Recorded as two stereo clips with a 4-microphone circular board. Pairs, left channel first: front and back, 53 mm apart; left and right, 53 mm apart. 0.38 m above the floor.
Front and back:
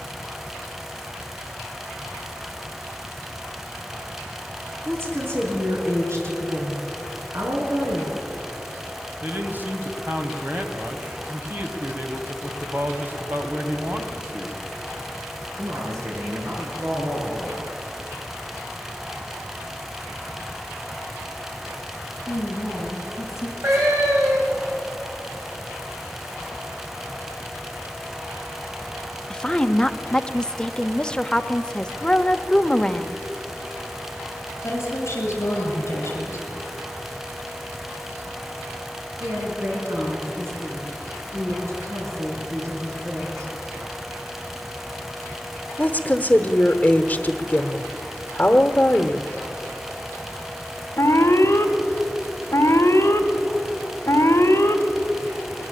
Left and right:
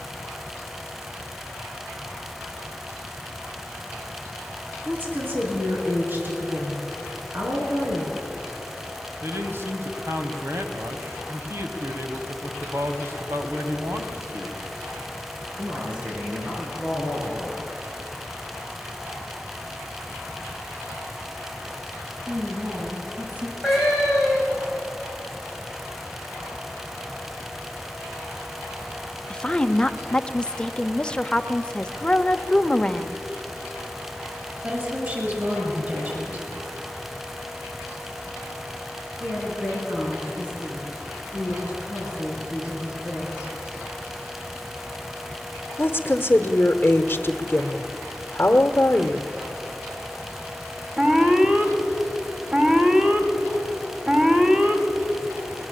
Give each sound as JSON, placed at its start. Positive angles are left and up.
{"t": 4.8, "sound": "a woman speaking", "azimuth_deg": -145, "distance_m": 6.5}
{"t": 9.2, "sound": "a man speaking", "azimuth_deg": -130, "distance_m": 2.5}
{"t": 15.6, "sound": "a man speaking", "azimuth_deg": -160, "distance_m": 7.0}
{"t": 22.3, "sound": "a woman speaking", "azimuth_deg": -35, "distance_m": 6.0}
{"t": 23.6, "sound": "a cat meowing", "azimuth_deg": 180, "distance_m": 6.0}
{"t": 29.3, "sound": "a woman speaking", "azimuth_deg": 50, "distance_m": 0.8}
{"t": 34.6, "sound": "a woman speaking", "azimuth_deg": -40, "distance_m": 7.0}
{"t": 39.2, "sound": "a woman speaking", "azimuth_deg": -155, "distance_m": 7.5}
{"t": 45.8, "sound": "a woman speaking", "azimuth_deg": 50, "distance_m": 1.0}
{"t": 51.0, "sound": "an alarm", "azimuth_deg": -20, "distance_m": 1.8}